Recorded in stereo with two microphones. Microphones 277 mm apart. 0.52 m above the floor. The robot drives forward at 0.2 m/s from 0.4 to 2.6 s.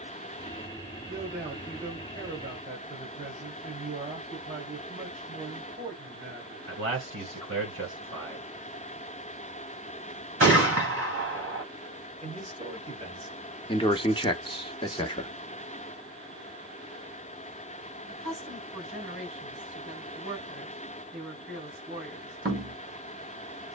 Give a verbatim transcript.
No doubt you don't care about that for the present, and you are occupied with much more important matters. At last he is declared justified. In historic events, endorsing checks, et cetera. Accustomed for generations to benefit workers, they were fearless warriors.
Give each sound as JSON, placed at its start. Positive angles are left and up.
{"t": 1.1, "sound": "a man speaking", "side_deg": -40, "distance_m": 1.9}
{"t": 6.7, "sound": "a man speaking", "side_deg": -50, "distance_m": 2.5}
{"t": 10.4, "sound": "a gunshot", "side_deg": -50, "distance_m": 3.0}
{"t": 12.2, "sound": "a man speaking", "side_deg": -20, "distance_m": 1.9}
{"t": 13.7, "sound": "a man speaking", "side_deg": 20, "distance_m": 0.8}
{"t": 18.1, "sound": "a woman speaking", "side_deg": -40, "distance_m": 4.0}
{"t": 22.4, "sound": "knocking", "side_deg": -35, "distance_m": 1.9}